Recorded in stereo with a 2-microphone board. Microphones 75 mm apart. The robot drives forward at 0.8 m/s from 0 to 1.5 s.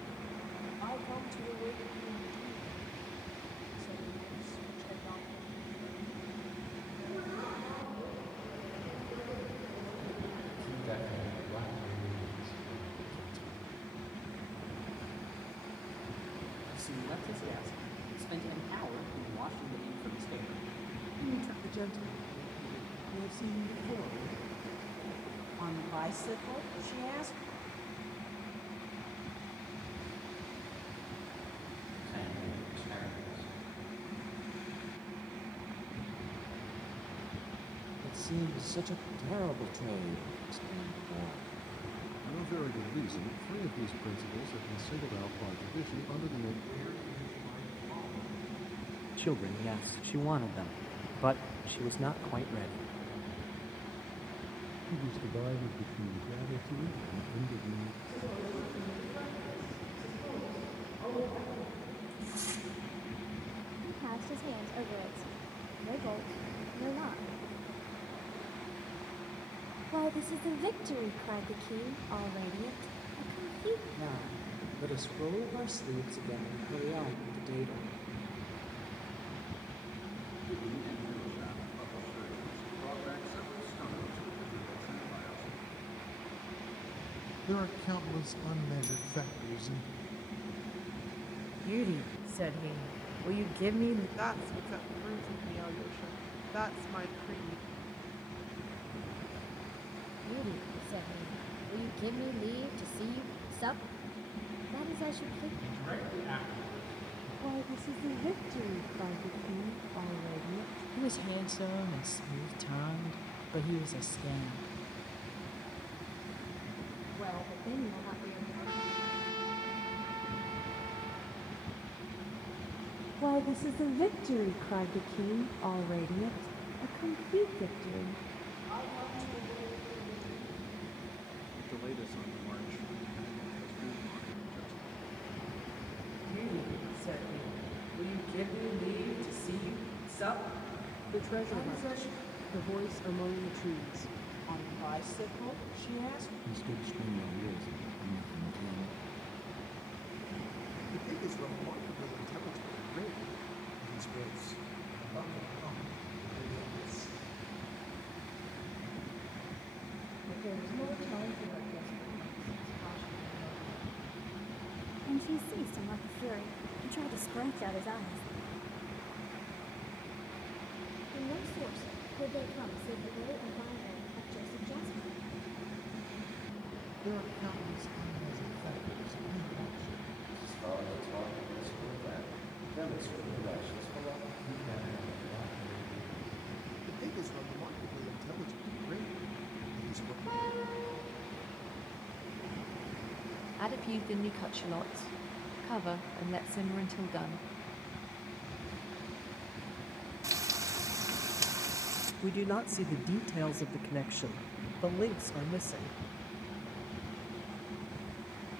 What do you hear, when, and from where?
0.8 s a woman speaking: 75° left (ahead or behind), 2 m; by 6.2 s 60° left (ahead or behind), 2.5 m
7.0 s a woman speaking: 65° right (ahead or behind), 5 m
10.5 s a man speaking: 70° left (ahead or behind), 6 m
16.7 s a man speaking: 65° right (ahead or behind), 2.5 m
21.6 s a woman speaking: 80° left, 1.8 m
25.6 s a woman speaking: 40° right (ahead or behind), 1.8 m
32.1 s a man speaking: 25° right (ahead or behind), 10 m
38.0 s a man speaking: 70° right (ahead or behind), 1.0 m
42.2 s a man speaking: 85° left, 1.1 m
46.6 s a man speaking: 45° right (ahead or behind), 5.5 m
49.2 s a man speaking: 20° left (ahead or behind), 0.6 m
54.9 s a man speaking: 85° right, 0.8 m
58.1 s a woman speaking: 15° left (ahead or behind), 8 m
62.0 s tearing paper: 40° right (ahead or behind), 2 m
63.8 s a woman speaking: 85° right, 0.5 m
69.9 s a woman speaking: 70° right (ahead or behind), 0.8 m
74.0 s a woman speaking: 80° right, 1.6 m
80.5 s a man speaking: 30° left (ahead or behind), 3.5 m
87.5 s a man speaking: 70° left (ahead or behind), 0.9 m
88.8 s a bicycle bell: 10° right (ahead or behind), 8.5 m
91.7 s a woman speaking: 30° right (ahead or behind), 0.5 m
94.2 s a woman speaking: 5° left (ahead or behind), 0.6 m
100.3 s a woman speaking: 75° right (ahead or behind), 0.8 m
105.6 s a man speaking: 10° left (ahead or behind), 8.5 m
107.4 s a woman speaking: 60° right (ahead or behind), 0.6 m
111.0 s a woman speaking: 80° left, 0.8 m
117.1 s a woman speaking: 35° left (ahead or behind), 2.5 m
118.6 s a trumpet: 80° right, 2 m
123.2 s a woman speaking: 65° left (ahead or behind), 0.7 m
128.7 s a woman speaking: 45° right (ahead or behind), 4.5 m
131.6 s a man speaking: 10° left (ahead or behind), 1.2 m
136.3 s a woman speaking: 30° left (ahead or behind), 4.5 m
141.1 s a woman speaking: 50° left (ahead or behind), 0.8 m
144.5 s a woman speaking: 75° left (ahead or behind), 1.7 m
146.4 s a man speaking: 65° right (ahead or behind), 0.8 m
150.9 s a man speaking: 50° left (ahead or behind), 1.5 m
154.9 s a man speaking: 40° right (ahead or behind), 8.5 m
160.3 s a woman speaking: 25° left (ahead or behind), 2.5 m
165.1 s a woman speaking: 30° left (ahead or behind), 0.8 m
171.1 s a woman speaking: 70° left (ahead or behind), 2.5 m
177.0 s a man speaking: 65° right (ahead or behind), 1.5 m
180.3 s a man speaking: 20° right (ahead or behind), 4 m
184.3 s a man speaking: 5° left (ahead or behind), 6 m
186.9 s a man speaking: 55° right (ahead or behind), 1.2 m
190.2 s a car horn: 40° left (ahead or behind), 7 m
193.6 s a woman speaking: 15° left (ahead or behind), 0.9 m
200.2 s frying: 45° right (ahead or behind), 0.5 m
202.2 s a man speaking: 30° left (ahead or behind), 0.7 m